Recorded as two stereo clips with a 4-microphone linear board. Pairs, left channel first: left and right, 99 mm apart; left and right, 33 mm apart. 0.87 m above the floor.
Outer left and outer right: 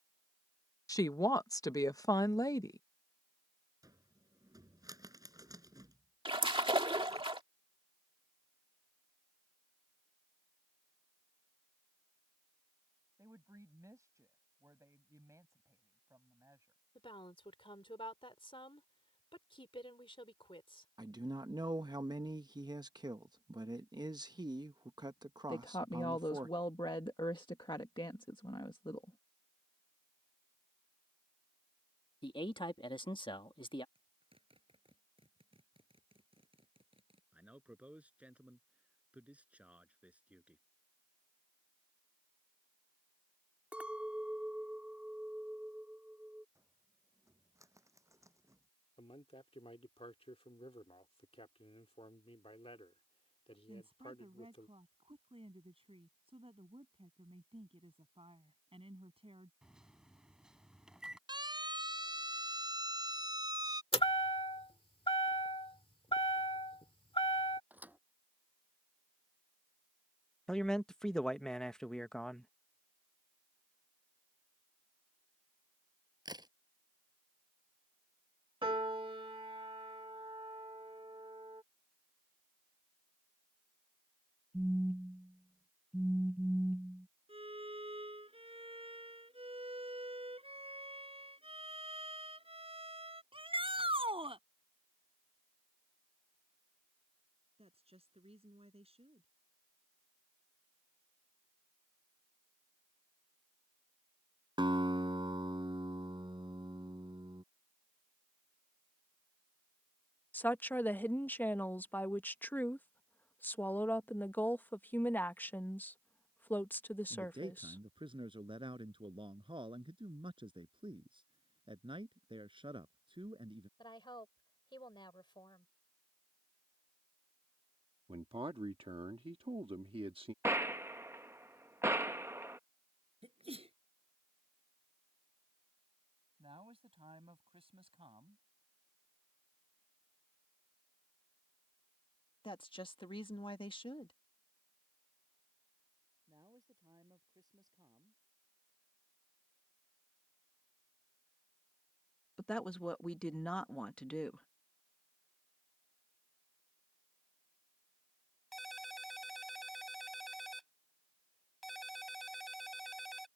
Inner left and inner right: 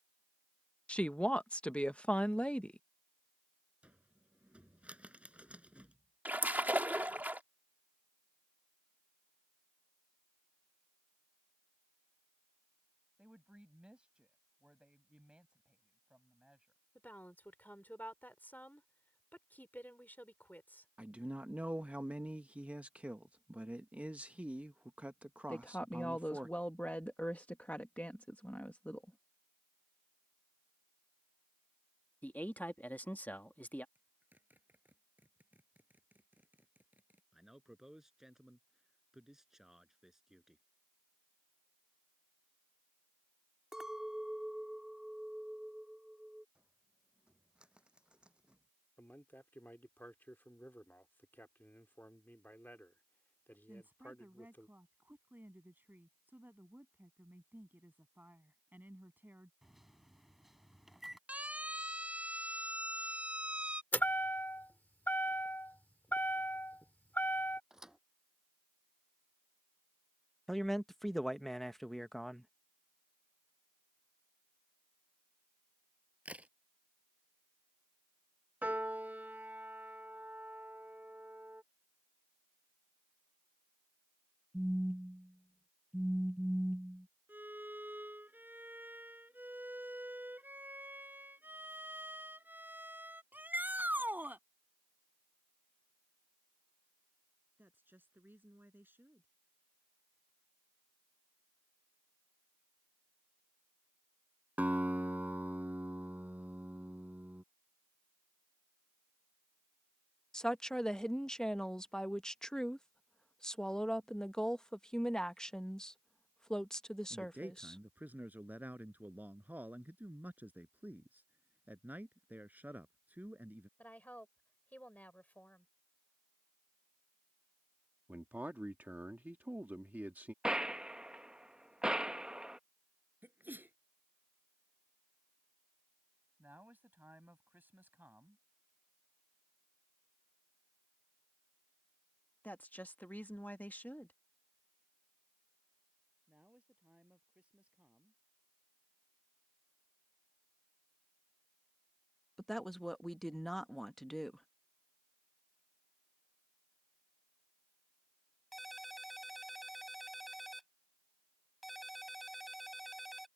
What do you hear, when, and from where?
0.9 s a woman speaking: 40° left (ahead or behind)
3.8 s a cupboard door: 40° right (ahead or behind)
6.2 s a splash: 60° right (ahead or behind)
13.2 s a woman speaking: 30° right (ahead or behind)
16.9 s a woman speaking: 65° left (ahead or behind)
21.0 s a man speaking: 45° right (ahead or behind)
25.5 s a woman speaking: 55° left (ahead or behind)
32.2 s a man speaking: 55° left (ahead or behind)
34.0 s a zipper: 65° right (ahead or behind)
37.3 s a man speaking: 15° right (ahead or behind)
43.7 s a clink: 15° right (ahead or behind)
46.5 s a cupboard door: 30° right (ahead or behind)
49.0 s a man speaking: 75° left (ahead or behind)
53.7 s a woman speaking: 70° right (ahead or behind)
59.6 s a microwave: 5° right (ahead or behind)
61.3 s a siren: 45° right (ahead or behind); by 63.8 s 40° right (ahead or behind)
63.9 s a chime: 65° left (ahead or behind)
67.7 s a thud: 15° right (ahead or behind)
70.5 s a man speaking: 5° left (ahead or behind)
76.2 s a crack: 45° right (ahead or behind)
78.6 s a piano: 60° right (ahead or behind)
84.5 s a phone buzzing: 10° right (ahead or behind)
87.3 s a violin: 75° right (ahead or behind)
93.3 s a shout: 65° right (ahead or behind)
97.6 s a woman speaking: 80° right
104.6 s a guitar: 55° right (ahead or behind)
110.3 s a woman speaking: 20° left (ahead or behind)
117.1 s a man speaking: 55° right (ahead or behind)
123.8 s a woman speaking: 50° left (ahead or behind)
128.1 s a man speaking: 65° right (ahead or behind)
130.4 s a gunshot: 25° right (ahead or behind)
133.2 s a sneeze: 80° right
136.4 s a man speaking: 70° right (ahead or behind)
142.4 s a woman speaking: 60° left (ahead or behind)
146.3 s a man speaking: 40° right (ahead or behind)
152.4 s a woman speaking: 10° left (ahead or behind)
158.5 s a ringtone: centre (ahead or behind)